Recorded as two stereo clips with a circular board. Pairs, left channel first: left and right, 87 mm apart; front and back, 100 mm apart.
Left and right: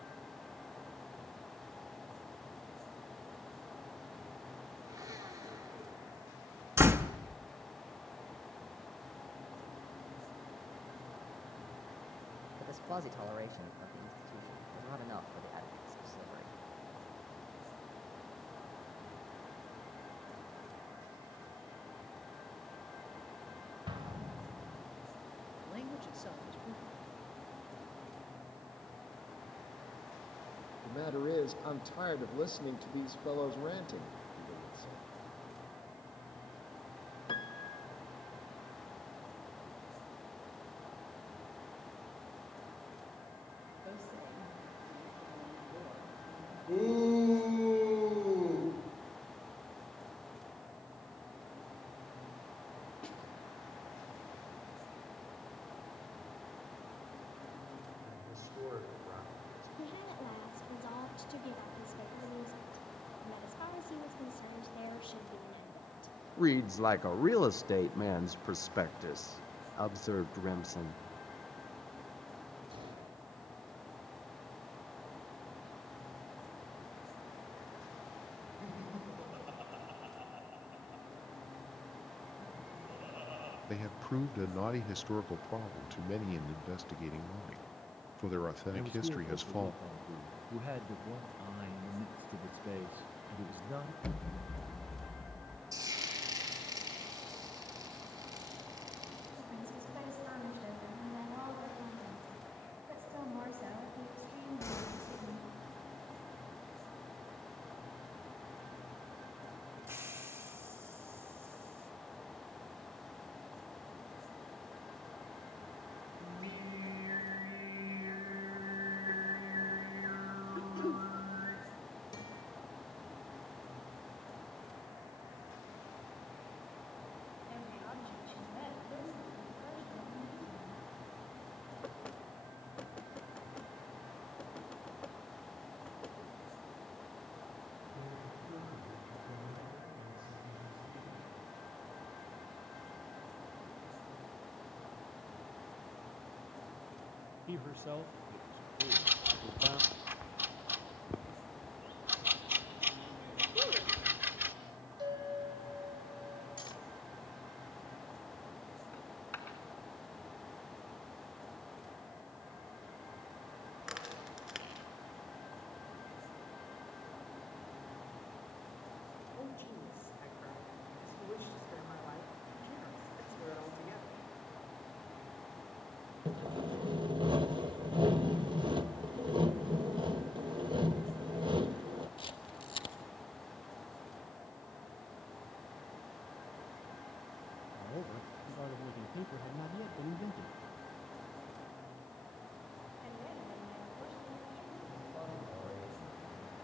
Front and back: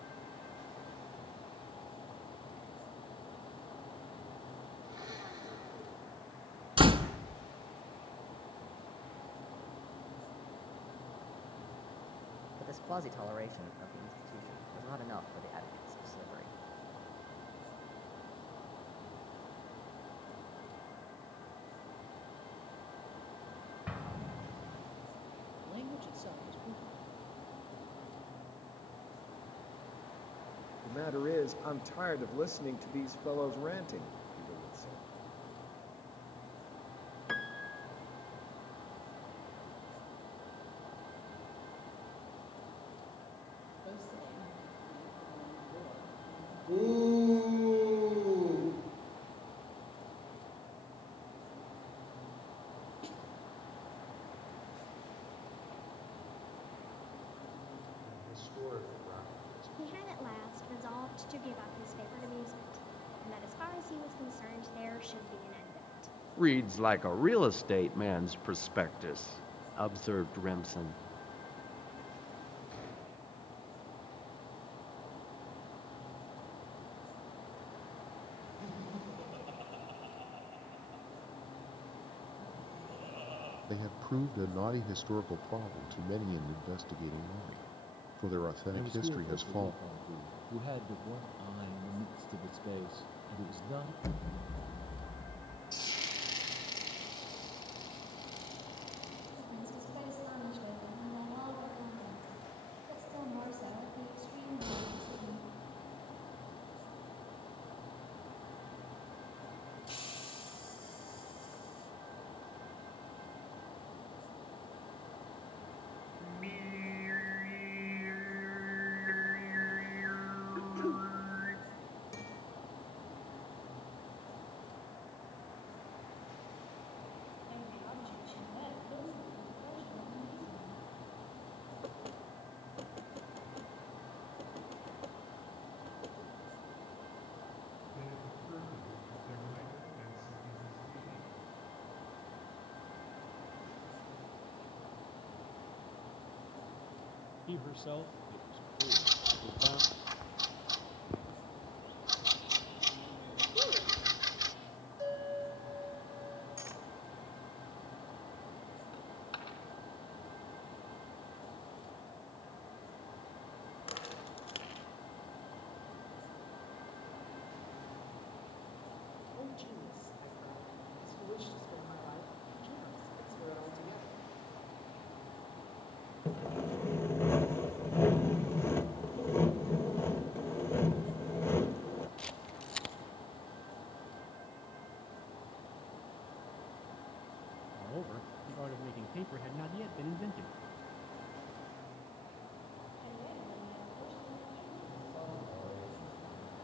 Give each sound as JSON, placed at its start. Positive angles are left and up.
{"t": 4.8, "sound": "a blender", "azimuth_deg": -135, "distance_m": 3.5}
{"t": 6.8, "sound": "a door slam", "azimuth_deg": -150, "distance_m": 1.2}
{"t": 12.6, "sound": "a man speaking", "azimuth_deg": -130, "distance_m": 1.1}
{"t": 23.9, "sound": "an explosion", "azimuth_deg": -105, "distance_m": 2.5}
{"t": 25.6, "sound": "a man speaking", "azimuth_deg": 175, "distance_m": 2.5}
{"t": 30.9, "sound": "a man speaking", "azimuth_deg": 65, "distance_m": 1.2}
{"t": 37.3, "sound": "a piano", "azimuth_deg": 85, "distance_m": 2.0}
{"t": 43.8, "sound": "a woman speaking", "azimuth_deg": -30, "distance_m": 3.0}
{"t": 46.7, "sound": "a shout", "azimuth_deg": 165, "distance_m": 4.0}
{"t": 53.0, "sound": "a snare drum", "azimuth_deg": 170, "distance_m": 4.0}
{"t": 58.0, "sound": "a man speaking", "azimuth_deg": -140, "distance_m": 4.5}
{"t": 59.8, "sound": "a woman speaking", "azimuth_deg": 100, "distance_m": 2.0}
{"t": 66.4, "sound": "a woman speaking", "azimuth_deg": 75, "distance_m": 0.7}
{"t": 72.7, "sound": "a gunshot", "azimuth_deg": -75, "distance_m": 7.5}
{"t": 78.6, "sound": "laughter", "azimuth_deg": -160, "distance_m": 6.5}
{"t": 83.7, "sound": "a man speaking", "azimuth_deg": 180, "distance_m": 0.5}
{"t": 88.7, "sound": "a man speaking", "azimuth_deg": -155, "distance_m": 0.8}
{"t": 94.0, "sound": "an explosion", "azimuth_deg": 20, "distance_m": 0.5}
{"t": 95.7, "sound": "frying", "azimuth_deg": -45, "distance_m": 7.0}
{"t": 99.4, "sound": "a woman speaking", "azimuth_deg": -155, "distance_m": 6.5}
{"t": 104.6, "sound": "an explosion", "azimuth_deg": 145, "distance_m": 0.7}
{"t": 109.9, "sound": "a hiss", "azimuth_deg": -30, "distance_m": 2.0}
{"t": 116.2, "sound": "singing", "azimuth_deg": -105, "distance_m": 2.5}
{"t": 120.5, "sound": "throat clearing", "azimuth_deg": 60, "distance_m": 1.6}
{"t": 122.1, "sound": "a guitar", "azimuth_deg": 55, "distance_m": 6.0}
{"t": 127.5, "sound": "a woman speaking", "azimuth_deg": 15, "distance_m": 7.5}
{"t": 131.8, "sound": "knocking", "azimuth_deg": 170, "distance_m": 1.6}
{"t": 137.9, "sound": "a man speaking", "azimuth_deg": -95, "distance_m": 8.5}
{"t": 147.5, "sound": "a man speaking", "azimuth_deg": -30, "distance_m": 0.8}
{"t": 148.8, "sound": "a bird", "azimuth_deg": -145, "distance_m": 0.9}
{"t": 155.0, "sound": "a bell", "azimuth_deg": -125, "distance_m": 5.0}
{"t": 156.6, "sound": "cutlery clinking", "azimuth_deg": 115, "distance_m": 2.0}
{"t": 158.9, "sound": "a dropped coin", "azimuth_deg": 30, "distance_m": 2.5}
{"t": 163.8, "sound": "a crack", "azimuth_deg": -5, "distance_m": 4.0}
{"t": 169.4, "sound": "a man speaking", "azimuth_deg": 25, "distance_m": 4.0}
{"t": 176.2, "sound": "sawing", "azimuth_deg": -65, "distance_m": 0.8}
{"t": 182.2, "sound": "a camera shutter", "azimuth_deg": 80, "distance_m": 1.4}
{"t": 187.8, "sound": "a man speaking", "azimuth_deg": 75, "distance_m": 1.1}
{"t": 193.0, "sound": "a woman speaking", "azimuth_deg": -10, "distance_m": 7.0}
{"t": 194.8, "sound": "a man speaking", "azimuth_deg": -5, "distance_m": 7.5}